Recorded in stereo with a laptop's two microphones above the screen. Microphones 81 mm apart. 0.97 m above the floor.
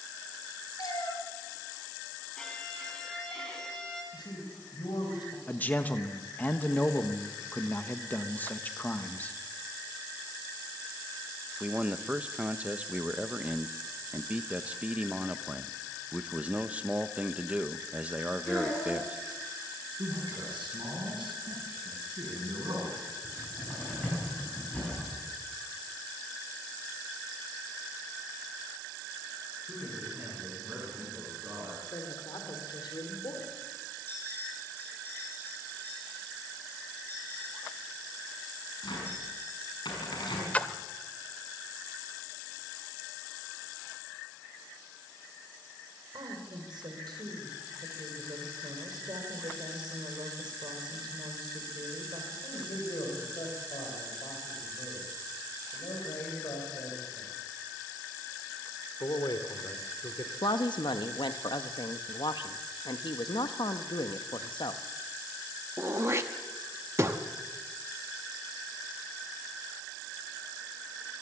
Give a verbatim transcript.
A gentleman and a nobleman could not have done such crimes. We won the first contest we were ever in and beat that speedy monoplane, which was no small thing to do, as they are very fast. We have the smallest here in the road. So too, agreed the little colonel, strapping the dancing a locust blossom to Morris severely, but let me give you a fresh part of the box of the bird. No way process. Go away, Conrad. You'll get... Flossy's money went for other things than washing, and he was not fond of doing it for himself.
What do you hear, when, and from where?
0.8 s a cat meowing: 55° left (ahead or behind), 4.5 m
2.4 s a violin: 10° left (ahead or behind), 3.5 m
4.1 s a man speaking: 65° left (ahead or behind), 4 m
5.5 s a man speaking: 20° left (ahead or behind), 1.2 m
11.6 s a man speaking: 15° right (ahead or behind), 1.0 m
18.5 s a child speaking: 20° left (ahead or behind), 5 m
20.0 s a man speaking: 80° right, 7.5 m
23.2 s a cupboard door: 25° left (ahead or behind), 9.5 m
29.7 s a man speaking: 30° right (ahead or behind), 9.5 m
31.9 s a man speaking: 65° left (ahead or behind), 4 m
34.1 s a bell: 25° left (ahead or behind), 5.5 m
38.8 s a cupboard door: 70° left (ahead or behind), 5 m
40.5 s a splash: 20° left (ahead or behind), 1.2 m
46.1 s a woman speaking: 65° right (ahead or behind), 4.5 m
52.3 s a man speaking: 75° left (ahead or behind), 5.5 m
59.0 s a man speaking: 60° left (ahead or behind), 2.5 m
60.4 s a woman speaking: 70° left (ahead or behind), 1.1 m
65.8 s throat clearing: 35° right (ahead or behind), 0.9 m